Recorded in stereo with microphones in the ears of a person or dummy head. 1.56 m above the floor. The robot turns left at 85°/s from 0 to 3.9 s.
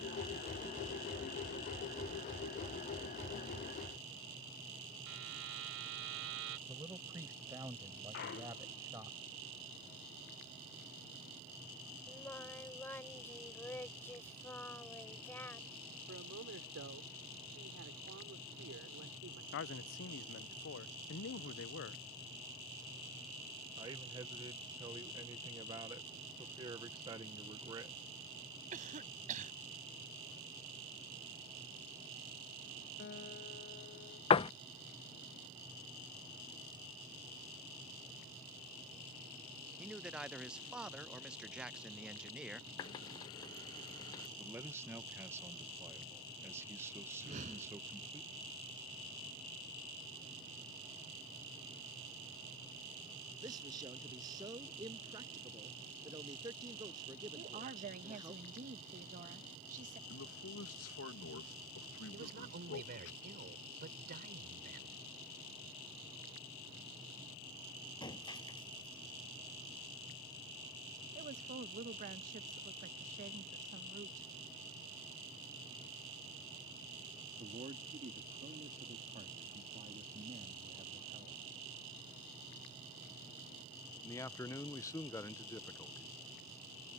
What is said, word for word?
The little priest bounded like a rabbit shot. My London Bridge is falling down. For a moment or so, he had a qualm of fear and went too much. Tarzan had seen these men before and knew who they were. I even hesitated to tell you anything about it, for fear of exciting your regret. He knew that either his father or Mister Jackson, the engineer. But let us now pass on to Pliable, as he so soon and so complete. This was shown to be so impracticable that only thirteen votes were given. You are very handsome indeed, Theodora, she said. In the forests far north of Three Rivers. He was not only very ill, but dying then. It was full of little brown ships that looked like the shavings of some root. The Lord pity the proneness of his heart to comply with men who have the power. In the afternoon, we soon got into difficulty.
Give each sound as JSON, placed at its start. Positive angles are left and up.
{"t": 5.1, "sound": "a buzzer", "side_deg": -70}
{"t": 6.7, "sound": "a man speaking", "side_deg": -15}
{"t": 8.1, "sound": "a clunk", "side_deg": 50}
{"t": 12.1, "sound": "singing", "side_deg": 10}
{"t": 16.1, "sound": "a man speaking", "side_deg": -75}
{"t": 19.5, "sound": "a man speaking", "side_deg": 60}
{"t": 23.8, "sound": "a man speaking", "side_deg": -25}
{"t": 28.7, "sound": "a cough", "side_deg": -45}
{"t": 33.0, "sound": "a guitar", "side_deg": 50}
{"t": 34.3, "sound": "a door slam", "side_deg": 25}
{"t": 39.8, "sound": "a man speaking", "side_deg": -5}
{"t": 42.8, "sound": "a running tap", "side_deg": 20}
{"t": 44.4, "sound": "a man speaking", "side_deg": -15}
{"t": 47.2, "sound": "a whoosh", "side_deg": -40}
{"t": 53.4, "sound": "a man speaking", "side_deg": -20}
{"t": 57.3, "sound": "a woman speaking", "side_deg": -45}
{"t": 60.1, "sound": "a man speaking", "side_deg": 85}
{"t": 62.1, "sound": "a man speaking", "side_deg": -55}
{"t": 68.0, "sound": "breaking glass", "side_deg": 20}
{"t": 71.2, "sound": "a woman speaking", "side_deg": -40}
{"t": 77.4, "sound": "a man speaking", "side_deg": -35}
{"t": 84.0, "sound": "a man speaking", "side_deg": 15}